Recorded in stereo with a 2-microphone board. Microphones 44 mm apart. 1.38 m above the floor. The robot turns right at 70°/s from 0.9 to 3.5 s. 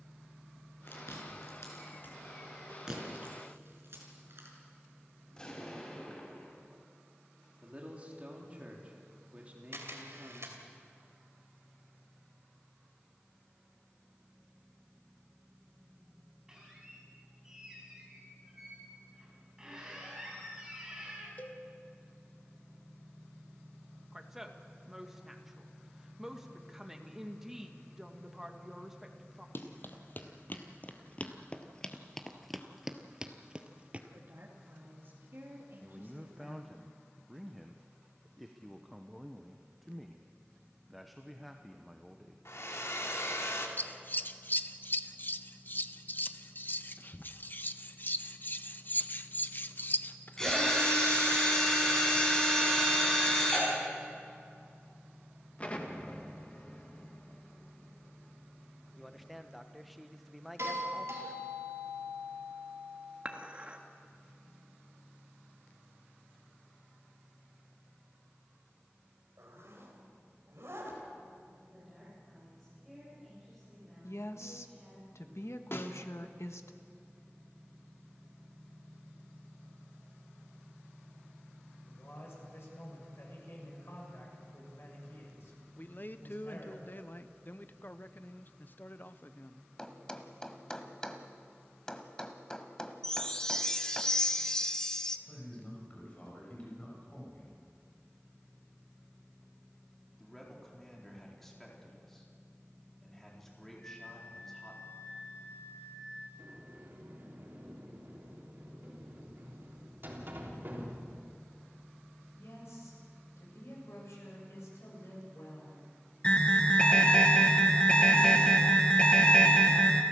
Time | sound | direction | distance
0.9 | chewing | 55° left (ahead or behind) | 5 m
5.3 | an explosion | 25° left (ahead or behind) | 5.5 m
7.6 | a man speaking | 30° right (ahead or behind) | 3.5 m
9.7 | a camera shutter | 70° right (ahead or behind) | 3 m
16.5 | a squeak | 15° right (ahead or behind) | 6 m
21.4 | a cowbell | 35° left (ahead or behind) | 1.4 m
24.1 | a woman speaking | 10° right (ahead or behind) | 1.9 m
29.6 | running footsteps | 50° left (ahead or behind) | 2 m
34.1 | a woman speaking | 60° right (ahead or behind) | 2.5 m
35.8 | a man speaking | 5° right (ahead or behind) | 1.0 m
42.5 | a hair dryer | 80° left | 2.5 m
43.8 | scissors | 45° left (ahead or behind) | 0.7 m
50.4 | a drill | 10° left (ahead or behind) | 7.5 m
55.6 | an explosion | 35° left (ahead or behind) | 2.0 m
59.0 | a man speaking | centre (ahead or behind) | 1.2 m
60.6 | a doorbell | 75° right (ahead or behind) | 5 m
63.2 | dishes clattering | 25° right (ahead or behind) | 1.7 m
69.4 | a zipper | 75° right (ahead or behind) | 4.5 m
71.7 | a woman speaking | 10° right (ahead or behind) | 6 m
74.0 | a woman speaking | 85° left | 1.5 m
75.7 | a snare drum | 60° left (ahead or behind) | 1.4 m
81.9 | a man speaking | 65° left (ahead or behind) | 7 m
85.8 | a man speaking | 45° left (ahead or behind) | 0.8 m
89.8 | a thud | 15° left (ahead or behind) | 1.3 m
93.0 | a chime | 15° left (ahead or behind) | 1.2 m
95.3 | a man speaking | 25° left (ahead or behind) | 7 m
100.2 | a man speaking | 5° left (ahead or behind) | 4 m
103.8 | a flute | 40° left (ahead or behind) | 5 m
106.4 | a sliding door | 50° right (ahead or behind) | 3.5 m
112.3 | a woman speaking | 85° left | 7.5 m
116.2 | an alarm | 20° left (ahead or behind) | 1.8 m